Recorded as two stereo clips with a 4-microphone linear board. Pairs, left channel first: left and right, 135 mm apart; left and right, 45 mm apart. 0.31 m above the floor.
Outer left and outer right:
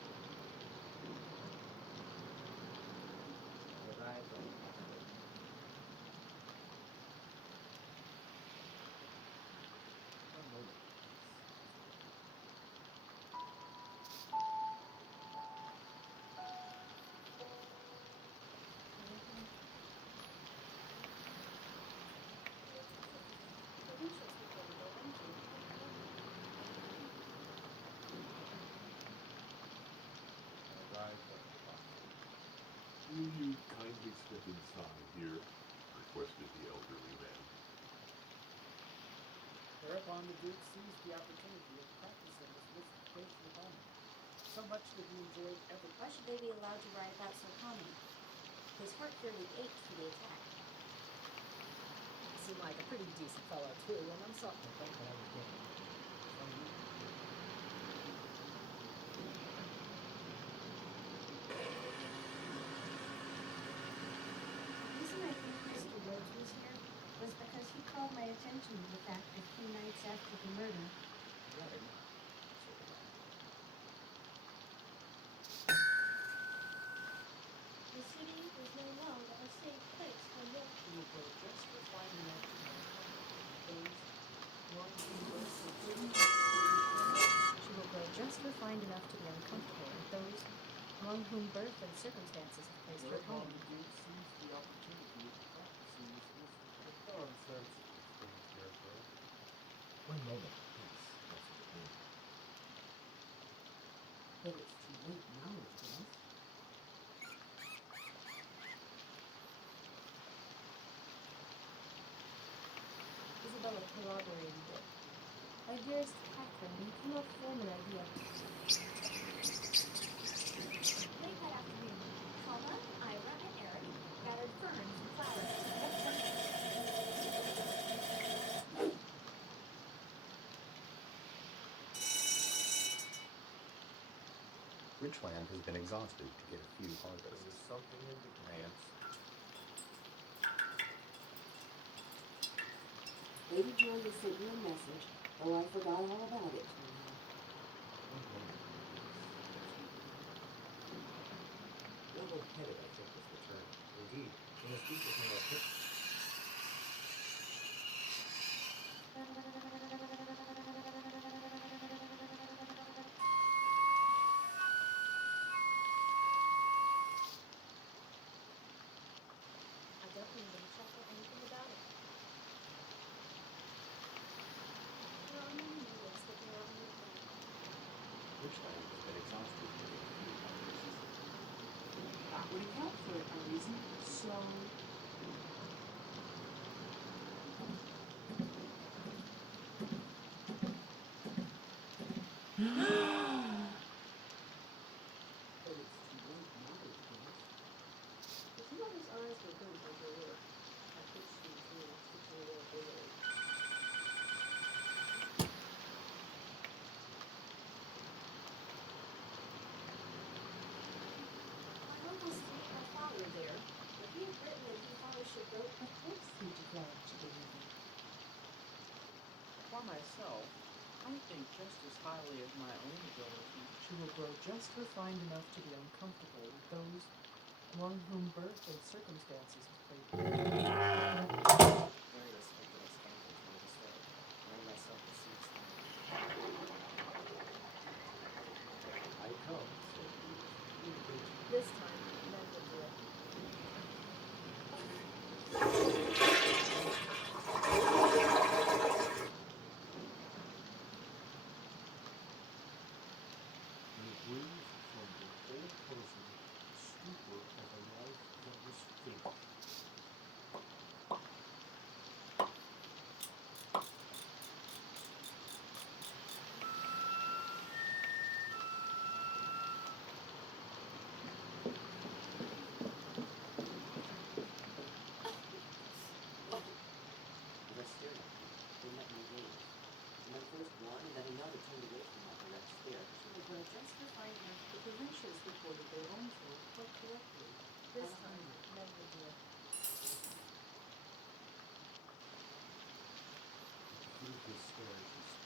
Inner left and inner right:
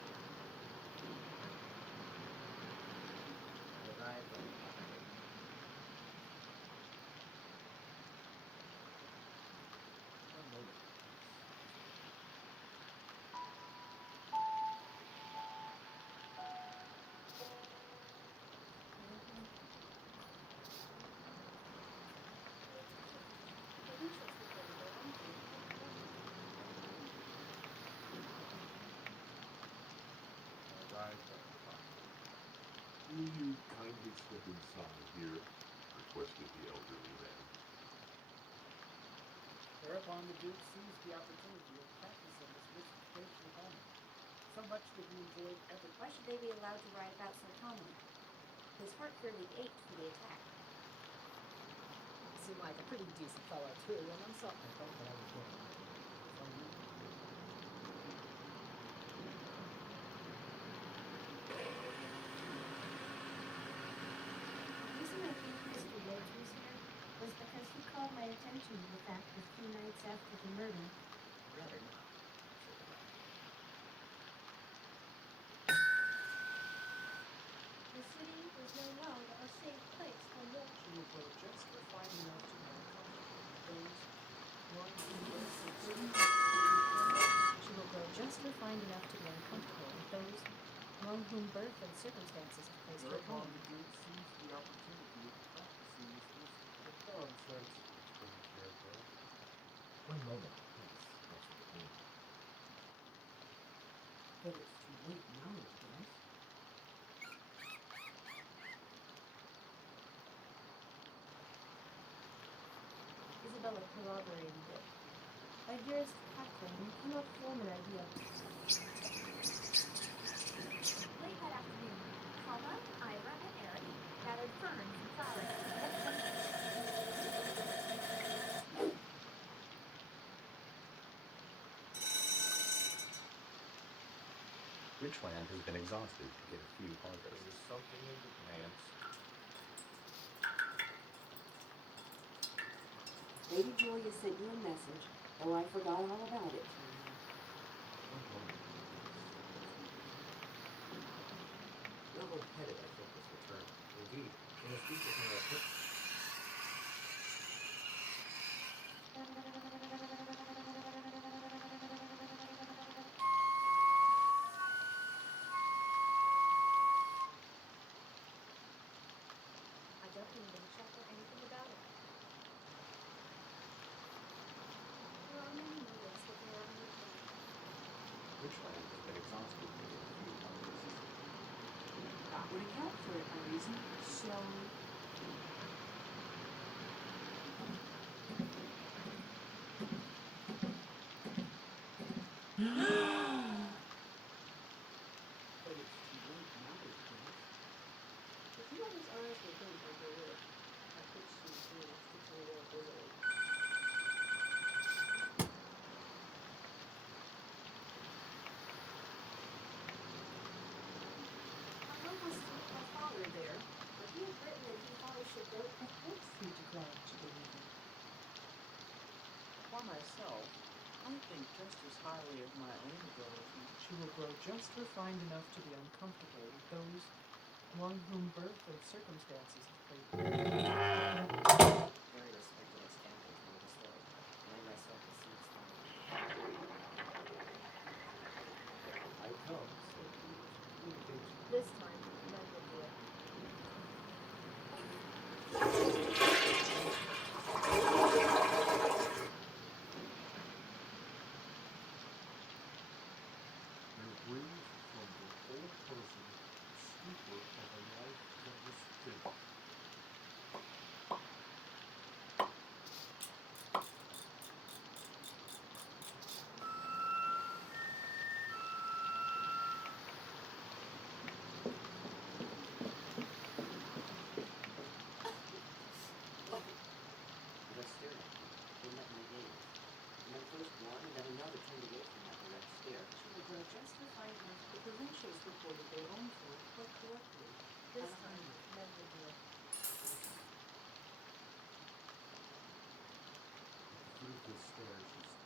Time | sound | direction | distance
3.8 | a man speaking | 45° right (ahead or behind) | 2.5 m
10.3 | a man speaking | 25° right (ahead or behind) | 1.6 m
13.3 | a piano | centre (ahead or behind) | 1.0 m
18.7 | a child speaking | 20° right (ahead or behind) | 0.8 m
23.8 | a woman speaking | 25° left (ahead or behind) | 1.0 m
30.7 | a man speaking | 40° right (ahead or behind) | 1.3 m
33.1 | a man speaking | 15° left (ahead or behind) | 1.7 m
39.8 | a man speaking | 30° right (ahead or behind) | 1.0 m
46.0 | a woman speaking | 35° right (ahead or behind) | 2 m
52.3 | a man speaking | 10° right (ahead or behind) | 0.9 m
54.6 | a man speaking | 35° left (ahead or behind) | 1.0 m
61.5 | a blender | centre (ahead or behind) | 1.4 m
64.8 | a woman speaking | 5° left (ahead or behind) | 1.5 m
71.5 | a man speaking | 60° right (ahead or behind) | 3 m
75.7 | a chime | 20° right (ahead or behind) | 1.5 m
77.9 | a woman speaking | 55° right (ahead or behind) | 1.9 m
80.8 | a woman speaking | 10° left (ahead or behind) | 1.3 m
85.0 | a chime | 55° right (ahead or behind) | 2.5 m
87.6 | a woman speaking | 5° left (ahead or behind) | 0.8 m
93.0 | a man speaking | 55° right (ahead or behind) | 2.5 m
97.0 | a man speaking | 15° left (ahead or behind) | 1.4 m
100.1 | a man speaking | 20° left (ahead or behind) | 2 m
104.4 | a woman speaking | 25° left (ahead or behind) | 1.8 m
107.2 | a squeak | 25° left (ahead or behind) | 0.7 m
113.4 | a woman speaking | 35° left (ahead or behind) | 1.1 m
118.2 | a bird | 70° left (ahead or behind) | 0.5 m
121.2 | a woman speaking | 60° right (ahead or behind) | 2.5 m
125.2 | a running tap | 60° right (ahead or behind) | 2 m
128.7 | a whoosh | centre (ahead or behind) | 1.3 m
131.9 | a bell | 75° right (ahead or behind) | 2 m
135.0 | a man speaking | 25° left (ahead or behind) | 1.0 m
137.3 | a man speaking | 20° left (ahead or behind) | 1.4 m
139.0 | dripping | 80° right | 2.5 m
143.5 | a woman speaking | 55° right (ahead or behind) | 2.5 m
148.1 | a man speaking | 55° right (ahead or behind) | 3 m
152.1 | a man speaking | 65° right (ahead or behind) | 2.5 m
154.6 | cutlery clinking | 60° right (ahead or behind) | 2 m
159.1 | a violin | 25° left (ahead or behind) | 1.4 m
163.2 | a flute | 75° right (ahead or behind) | 0.6 m
170.0 | a woman speaking | 25° left (ahead or behind) | 1.0 m
175.3 | a woman speaking | 20° right (ahead or behind) | 1.7 m
178.4 | a man speaking | 40° right (ahead or behind) | 1.7 m
182.2 | a woman speaking | 20° right (ahead or behind) | 2.0 m
187.6 | a rattle | 50° right (ahead or behind) | 2.5 m
192.6 | a gasp | 10° right (ahead or behind) | 0.6 m
195.6 | a woman speaking | 55° right (ahead or behind) | 1.7 m
198.6 | a woman speaking | 30° right (ahead or behind) | 1.9 m
203.2 | a phone ringing | 65° right (ahead or behind) | 2.5 m
205.4 | a thud | 45° right (ahead or behind) | 0.7 m
211.9 | a woman speaking | 60° right (ahead or behind) | 2.5 m
215.8 | a woman speaking | 35° right (ahead or behind) | 1.7 m
219.7 | a woman speaking | 5° left (ahead or behind) | 1.1 m
223.8 | a woman speaking | 25° right (ahead or behind) | 1.0 m
230.1 | a door slam | 25° right (ahead or behind) | 1.0 m
232.1 | a man speaking | 20° right (ahead or behind) | 2 m
235.8 | a toilet flushing | 30° right (ahead or behind) | 2.5 m
239.2 | a man speaking | 10° left (ahead or behind) | 2.0 m
241.5 | a woman speaking | 15° right (ahead or behind) | 1.1 m
243.5 | a toilet flushing | 5° left (ahead or behind) | 1.5 m
253.9 | a man speaking | 50° right (ahead or behind) | 1.8 m
259.2 | a pop | 35° left (ahead or behind) | 1.1 m
263.2 | a camera shutter | 50° right (ahead or behind) | 1.7 m
266.6 | a flute | 75° right (ahead or behind) | 1.9 m
271.2 | running footsteps | 65° right (ahead or behind) | 1.1 m
275.2 | crying | 10° right (ahead or behind) | 1.8 m
277.7 | a man speaking | 25° right (ahead or behind) | 2 m
283.2 | a woman speaking | 15° left (ahead or behind) | 2 m
284.7 | a woman speaking | 50° right (ahead or behind) | 3 m
287.9 | a woman speaking | 25° right (ahead or behind) | 1.6 m
289.7 | a dropped coin | 70° right (ahead or behind) | 1.3 m
293.9 | a man speaking | 15° right (ahead or behind) | 1.7 m